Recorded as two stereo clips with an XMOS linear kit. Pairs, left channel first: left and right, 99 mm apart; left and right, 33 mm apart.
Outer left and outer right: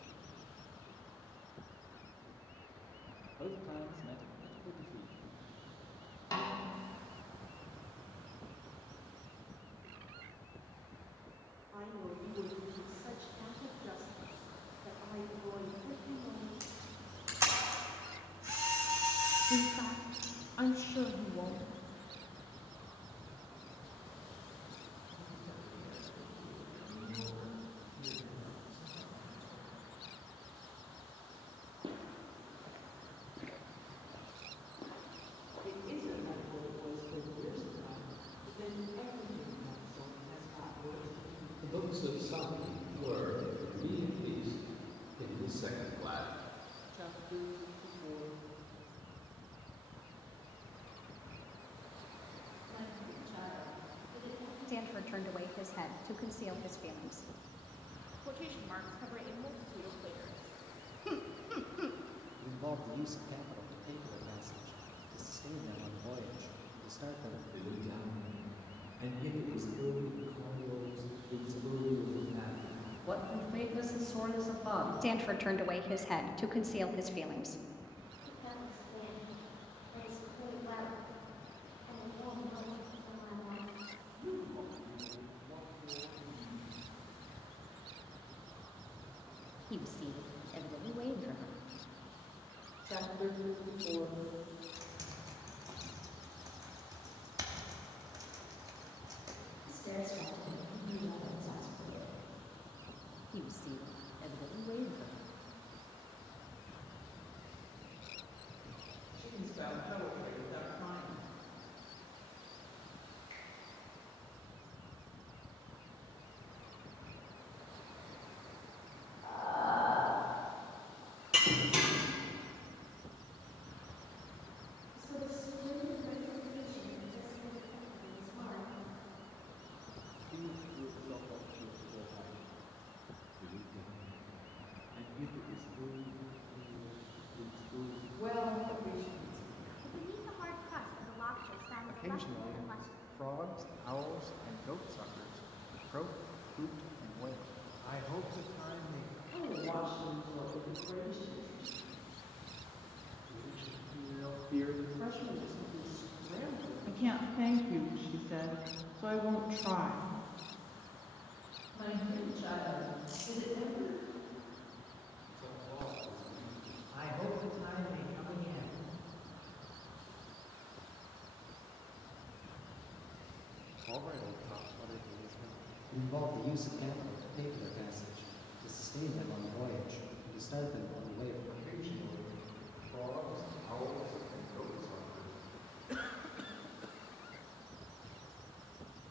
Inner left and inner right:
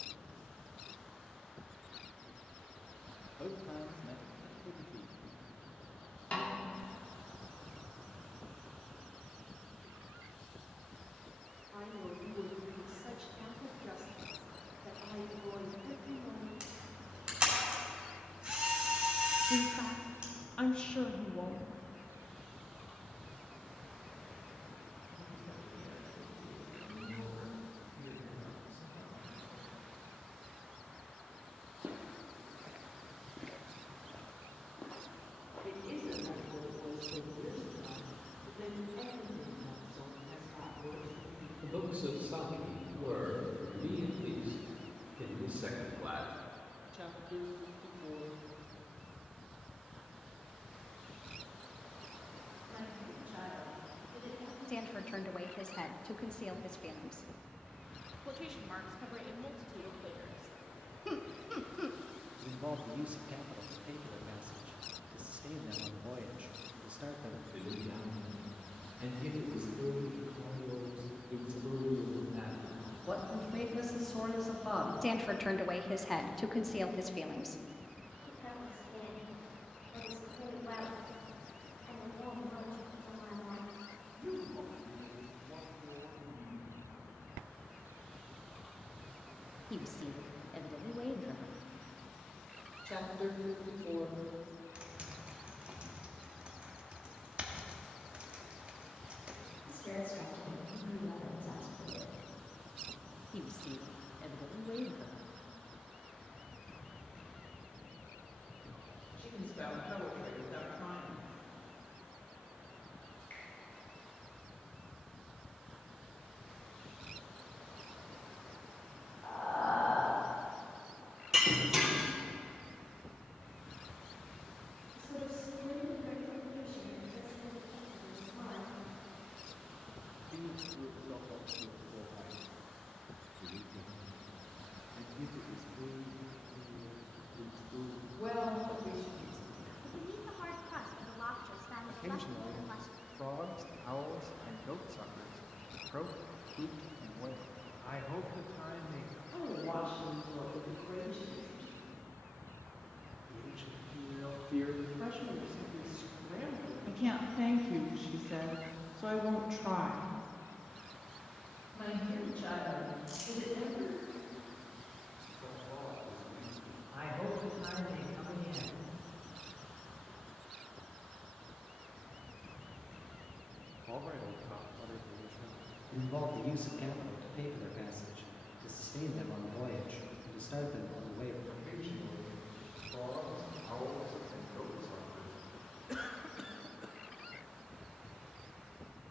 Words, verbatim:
Both bands left undefeated. I know you will give me such ample justice that I am going fifty million. In fact, I'm sure he won't. It isn't like what it was thirty years ago, but then everything in that song has got worse. The books of Saki were, for me at least, in the second flat. Chapter fifty-four. Sanford turned away his head to conceal his feelings. Quotation marks cover a multitude of players. Involve the use of capital to pay for their passage, to sustain them on the voyage, and to start them. To live down them. And yet it was early in Carnival's, it was earlier than that now. What with weightless and soreness of body? Sanford turned away his head to conceal his feelings. That was then. There was cold weather and a warm night for my life. You mock me with what more do you mean? He was seated, evidently waiting for her. Chapter fifty-four. The stairs got to him and he let himself slip in. He was seated, evidently waiting for her. She can spout poetry without trying. A sort of splendid reputation had just been planted in his mind. Fear will crop up like rawhide to weigh down him. And yet it was early in Carnival's, it was early. Well, what dish should we take now? The beneath the hard crust of the lobster stand at the left hand of the question. Frogs, owls, and goat-suckers croak, hoot, and wail. I hope the time may come. I will watch them till it the cringe teacher's time. The ancient female feared the freshmen would simply scramble. I can't thank you, she said, so I won't try. My dear child, is it never? She felt lost as he answered. I hope the time may come again. All right, old top, muttered the lieutenant. It involved the use of capital to pay for their passage, to sustain them on the voyage, and to start them on the way. Occasionally, frogs, owls, and goat-suckers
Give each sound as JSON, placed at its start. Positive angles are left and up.
{"t": 3.4, "sound": "a man speaking", "side_deg": 35, "distance_m": 0.7}
{"t": 6.3, "sound": "a snare drum", "side_deg": 40, "distance_m": 1.5}
{"t": 11.7, "sound": "a woman speaking", "side_deg": -20, "distance_m": 1.0}
{"t": 16.6, "sound": "a camera shutter", "side_deg": -30, "distance_m": 2.5}
{"t": 19.5, "sound": "a woman speaking", "side_deg": 30, "distance_m": 0.6}
{"t": 25.2, "sound": "a man speaking", "side_deg": 75, "distance_m": 3.0}
{"t": 31.8, "sound": "footsteps", "side_deg": -65, "distance_m": 1.2}
{"t": 35.6, "sound": "a woman speaking", "side_deg": -5, "distance_m": 2.0}
{"t": 41.6, "sound": "a man speaking", "side_deg": -50, "distance_m": 1.9}
{"t": 46.9, "sound": "a woman speaking", "side_deg": -25, "distance_m": 0.8}
{"t": 52.7, "sound": "a woman speaking", "side_deg": -65, "distance_m": 2.5}
{"t": 54.7, "sound": "a woman speaking", "side_deg": 25, "distance_m": 0.6}
{"t": 58.2, "sound": "a woman speaking", "side_deg": -15, "distance_m": 0.8}
{"t": 61.0, "sound": "laughter", "side_deg": 0, "distance_m": 0.5}
{"t": 62.4, "sound": "a man speaking", "side_deg": -40, "distance_m": 0.7}
{"t": 67.5, "sound": "a man speaking", "side_deg": -40, "distance_m": 1.7}
{"t": 73.1, "sound": "a man speaking", "side_deg": 5, "distance_m": 0.9}
{"t": 75.0, "sound": "a woman speaking", "side_deg": 0, "distance_m": 0.7}
{"t": 78.2, "sound": "a woman speaking", "side_deg": 70, "distance_m": 2.5}
{"t": 84.2, "sound": "a man speaking", "side_deg": -65, "distance_m": 2.5}
{"t": 89.7, "sound": "a woman speaking", "side_deg": 5, "distance_m": 0.6}
{"t": 92.8, "sound": "a woman speaking", "side_deg": 30, "distance_m": 2.0}
{"t": 94.8, "sound": "typing on a keyboard", "side_deg": -35, "distance_m": 1.0}
{"t": 99.7, "sound": "a woman speaking", "side_deg": 65, "distance_m": 2.5}
{"t": 103.3, "sound": "a woman speaking", "side_deg": 25, "distance_m": 0.6}
{"t": 109.2, "sound": "a woman speaking", "side_deg": 45, "distance_m": 2.5}
{"t": 113.3, "sound": "a finger snap", "side_deg": 65, "distance_m": 2.0}
{"t": 119.2, "sound": "breathing", "side_deg": 75, "distance_m": 3.5}
{"t": 121.3, "sound": "breaking glass", "side_deg": -5, "distance_m": 2.0}
{"t": 125.0, "sound": "a woman speaking", "side_deg": 30, "distance_m": 4.0}
{"t": 130.2, "sound": "a man speaking", "side_deg": -35, "distance_m": 1.0}
{"t": 133.4, "sound": "a man speaking", "side_deg": -10, "distance_m": 0.8}
{"t": 138.2, "sound": "a woman speaking", "side_deg": 20, "distance_m": 2.5}
{"t": 139.8, "sound": "a woman speaking", "side_deg": 15, "distance_m": 0.6}
{"t": 141.9, "sound": "a man speaking", "side_deg": 5, "distance_m": 0.6}
{"t": 147.8, "sound": "a man speaking", "side_deg": 40, "distance_m": 1.1}
{"t": 149.3, "sound": "a woman speaking", "side_deg": 50, "distance_m": 1.4}
{"t": 153.3, "sound": "a man speaking", "side_deg": -15, "distance_m": 1.4}
{"t": 154.8, "sound": "a woman speaking", "side_deg": -35, "distance_m": 1.4}
{"t": 156.9, "sound": "a woman speaking", "side_deg": -15, "distance_m": 0.7}
{"t": 161.7, "sound": "a woman speaking", "side_deg": 45, "distance_m": 3.0}
{"t": 163.1, "sound": "crumpling", "side_deg": 0, "distance_m": 2.5}
{"t": 165.3, "sound": "a man speaking", "side_deg": 60, "distance_m": 2.5}
{"t": 166.9, "sound": "a man speaking", "side_deg": -35, "distance_m": 2.5}
{"t": 173.9, "sound": "a man speaking", "side_deg": -30, "distance_m": 0.6}
{"t": 175.9, "sound": "a man speaking", "side_deg": 45, "distance_m": 0.9}
{"t": 181.5, "sound": "a man speaking", "side_deg": 40, "distance_m": 3.0}
{"t": 185.9, "sound": "a cough", "side_deg": -10, "distance_m": 0.7}